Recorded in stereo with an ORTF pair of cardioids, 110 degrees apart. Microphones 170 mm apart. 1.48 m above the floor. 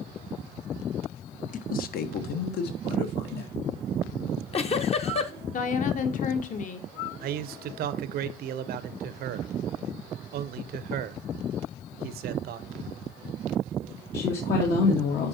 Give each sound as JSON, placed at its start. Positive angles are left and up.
{"t": 1.5, "sound": "a man speaking", "azimuth_deg": 50, "distance_m": 0.9}
{"t": 4.2, "sound": "a giggle", "azimuth_deg": 35, "distance_m": 1.0}
{"t": 5.5, "sound": "a woman speaking", "azimuth_deg": 50, "distance_m": 1.4}
{"t": 7.2, "sound": "a man speaking", "azimuth_deg": -65, "distance_m": 0.9}
{"t": 14.1, "sound": "a woman speaking", "azimuth_deg": 70, "distance_m": 2.0}